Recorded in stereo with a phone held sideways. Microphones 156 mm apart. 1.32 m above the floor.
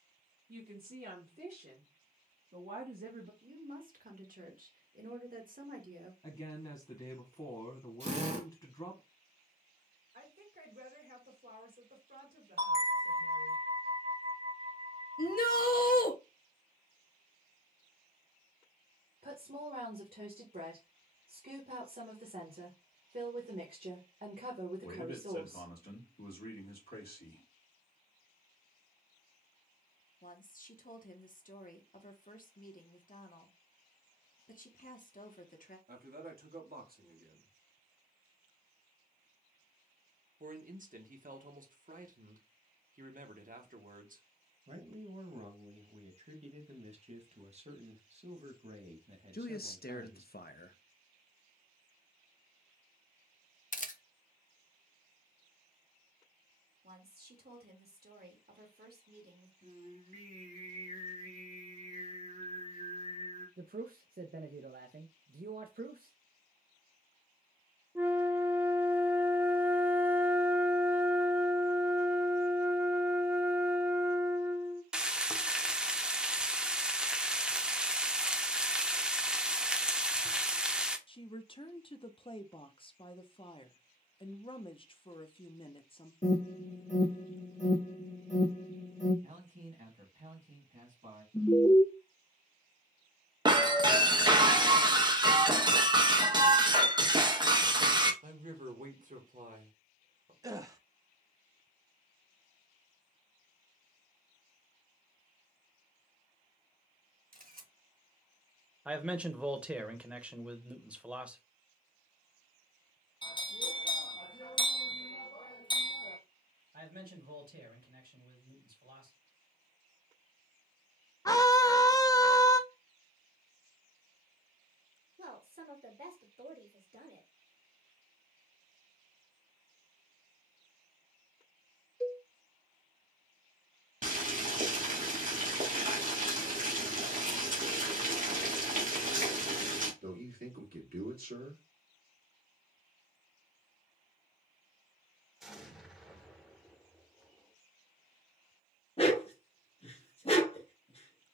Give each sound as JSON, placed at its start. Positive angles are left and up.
{"t": 0.5, "sound": "a woman speaking", "side_deg": -75, "distance_m": 2.5}
{"t": 3.4, "sound": "a woman speaking", "side_deg": -65, "distance_m": 1.4}
{"t": 6.2, "sound": "a man speaking", "side_deg": 30, "distance_m": 1.2}
{"t": 8.0, "sound": "a drill", "side_deg": -50, "distance_m": 1.6}
{"t": 10.1, "sound": "a woman speaking", "side_deg": -80, "distance_m": 2.0}
{"t": 12.6, "sound": "a bell", "side_deg": -80, "distance_m": 2.0}
{"t": 15.2, "sound": "a shout", "side_deg": 70, "distance_m": 1.2}
{"t": 19.2, "sound": "a woman speaking", "side_deg": -70, "distance_m": 1.2}
{"t": 24.8, "sound": "a man speaking", "side_deg": 80, "distance_m": 1.4}
{"t": 30.2, "sound": "a woman speaking", "side_deg": 60, "distance_m": 1.0}
{"t": 35.9, "sound": "a man speaking", "side_deg": -70, "distance_m": 1.4}
{"t": 40.4, "sound": "a man speaking", "side_deg": -60, "distance_m": 1.0}
{"t": 44.7, "sound": "a man speaking", "side_deg": -45, "distance_m": 1.1}
{"t": 49.3, "sound": "a man speaking", "side_deg": 85, "distance_m": 0.6}
{"t": 53.7, "sound": "a camera shutter", "side_deg": 55, "distance_m": 0.6}
{"t": 56.8, "sound": "a woman speaking", "side_deg": -85, "distance_m": 1.9}
{"t": 59.6, "sound": "singing", "side_deg": -55, "distance_m": 2.0}
{"t": 63.6, "sound": "a man speaking", "side_deg": -70, "distance_m": 0.5}
{"t": 68.0, "sound": "a flute", "side_deg": -10, "distance_m": 0.5}
{"t": 74.9, "sound": "frying", "side_deg": -5, "distance_m": 0.7}
{"t": 81.1, "sound": "a woman speaking", "side_deg": 35, "distance_m": 0.6}
{"t": 86.2, "sound": "an alarm", "side_deg": 50, "distance_m": 1.5}
{"t": 89.2, "sound": "a man speaking", "side_deg": -55, "distance_m": 1.6}
{"t": 91.3, "sound": "an alarm", "side_deg": 20, "distance_m": 0.9}
{"t": 93.5, "sound": "breaking glass", "side_deg": -30, "distance_m": 0.7}
{"t": 98.2, "sound": "a man speaking", "side_deg": -60, "distance_m": 1.3}
{"t": 100.4, "sound": "a gasp", "side_deg": -20, "distance_m": 0.5}
{"t": 107.3, "sound": "a camera shutter", "side_deg": -65, "distance_m": 2.5}
{"t": 108.8, "sound": "a man speaking", "side_deg": -10, "distance_m": 0.8}
{"t": 113.2, "sound": "a bell", "side_deg": 30, "distance_m": 0.5}
{"t": 116.7, "sound": "a man speaking", "side_deg": -75, "distance_m": 2.5}
{"t": 121.2, "sound": "a scream", "side_deg": 25, "distance_m": 0.5}
{"t": 125.2, "sound": "a woman speaking", "side_deg": -75, "distance_m": 2.0}
{"t": 132.0, "sound": "a cowbell", "side_deg": 10, "distance_m": 0.9}
{"t": 134.0, "sound": "boiling", "side_deg": -60, "distance_m": 1.5}
{"t": 140.0, "sound": "a man speaking", "side_deg": -80, "distance_m": 1.9}
{"t": 145.4, "sound": "an explosion", "side_deg": -5, "distance_m": 1.0}
{"t": 149.0, "sound": "a dog barking", "side_deg": 40, "distance_m": 0.8}